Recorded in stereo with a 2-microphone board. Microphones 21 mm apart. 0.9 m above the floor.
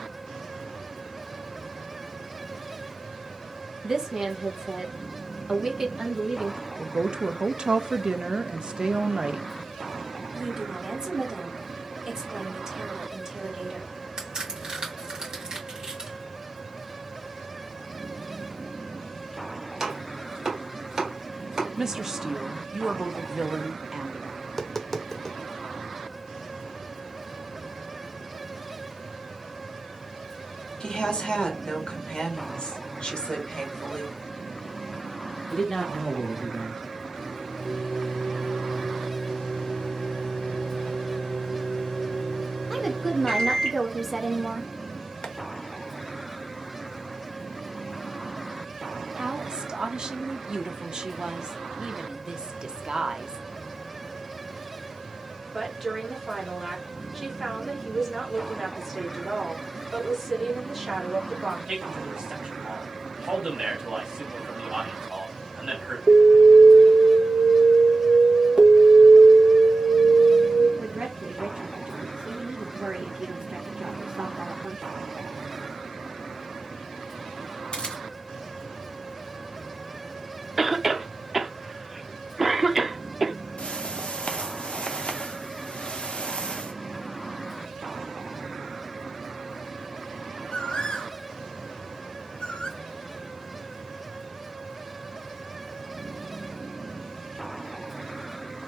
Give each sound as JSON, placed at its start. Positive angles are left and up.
{"t": 3.8, "sound": "a woman speaking", "side_deg": -30, "distance_m": 0.9}
{"t": 6.8, "sound": "a woman speaking", "side_deg": -50, "distance_m": 0.6}
{"t": 10.3, "sound": "a woman speaking", "side_deg": -20, "distance_m": 2.0}
{"t": 14.2, "sound": "a crack", "side_deg": -35, "distance_m": 2.0}
{"t": 19.8, "sound": "chopping", "side_deg": -25, "distance_m": 2.0}
{"t": 21.8, "sound": "a woman speaking", "side_deg": -25, "distance_m": 0.6}
{"t": 24.5, "sound": "tapping", "side_deg": 15, "distance_m": 0.6}
{"t": 30.8, "sound": "a woman speaking", "side_deg": 55, "distance_m": 1.5}
{"t": 35.5, "sound": "a man speaking", "side_deg": 25, "distance_m": 1.0}
{"t": 37.1, "sound": "a microwave", "side_deg": 45, "distance_m": 1.6}
{"t": 42.7, "sound": "a woman speaking", "side_deg": 0, "distance_m": 0.9}
{"t": 45.2, "sound": "tapping", "side_deg": 50, "distance_m": 0.7}
{"t": 49.2, "sound": "a woman speaking", "side_deg": -40, "distance_m": 0.7}
{"t": 55.5, "sound": "a woman speaking", "side_deg": 5, "distance_m": 1.8}
{"t": 61.7, "sound": "a man speaking", "side_deg": -45, "distance_m": 1.8}
{"t": 66.1, "sound": "an alarm", "side_deg": -40, "distance_m": 0.9}
{"t": 70.8, "sound": "a woman speaking", "side_deg": -45, "distance_m": 0.8}
{"t": 77.7, "sound": "a camera shutter", "side_deg": 55, "distance_m": 1.2}
{"t": 80.6, "sound": "a cough", "side_deg": -15, "distance_m": 0.7}
{"t": 83.6, "sound": "a whoosh", "side_deg": 65, "distance_m": 0.7}
{"t": 90.5, "sound": "a bird", "side_deg": 50, "distance_m": 0.5}